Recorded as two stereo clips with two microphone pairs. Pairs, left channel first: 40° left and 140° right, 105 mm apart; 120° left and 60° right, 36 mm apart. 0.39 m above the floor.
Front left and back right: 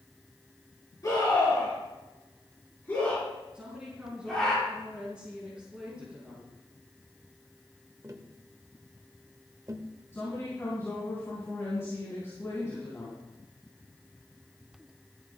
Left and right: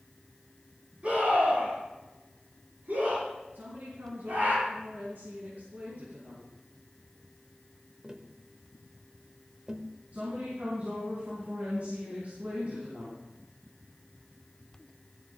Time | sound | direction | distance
1.0 | a scream | 10° right | 6 m
3.5 | a woman speaking | 60° right | 3.5 m
8.0 | tapping | 120° right | 1.0 m
10.1 | a woman speaking | 20° right | 4.5 m